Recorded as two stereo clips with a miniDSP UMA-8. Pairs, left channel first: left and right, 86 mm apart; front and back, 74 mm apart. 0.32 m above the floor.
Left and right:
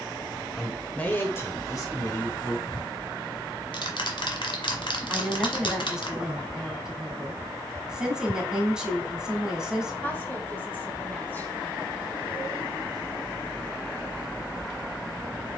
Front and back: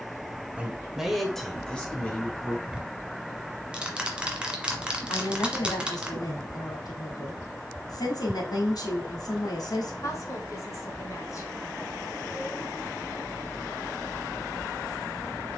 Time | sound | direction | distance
0.6 | a man speaking | 175° left | 1.3 m
2.7 | ticking | 105° left | 1.3 m
5.1 | a woman speaking | 10° right | 2.0 m
10.0 | a woman speaking | 25° left | 2 m